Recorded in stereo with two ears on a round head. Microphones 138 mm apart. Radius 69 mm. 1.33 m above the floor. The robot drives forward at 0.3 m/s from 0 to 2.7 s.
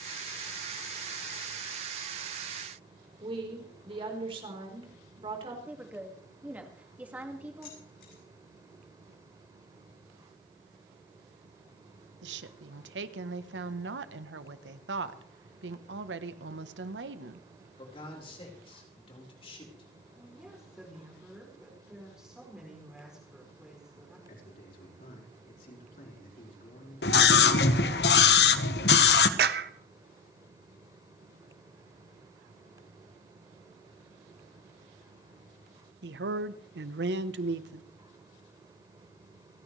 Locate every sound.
3.2 s a woman speaking: 35° right (ahead or behind), 4 m
5.7 s a woman speaking: 10° right (ahead or behind), 2 m
7.6 s keys jangling: 75° left (ahead or behind), 7.5 m
12.2 s a woman speaking: 85° right, 1.1 m
17.8 s a man speaking: 35° left (ahead or behind), 4.5 m
20.1 s a woman speaking: 5° right (ahead or behind), 5.5 m
24.3 s a man speaking: 55° left (ahead or behind), 4.5 m
27.0 s a scream: 75° left (ahead or behind), 1.3 m
29.4 s a clap: 70° right (ahead or behind), 0.9 m
36.0 s a man speaking: 80° right, 0.9 m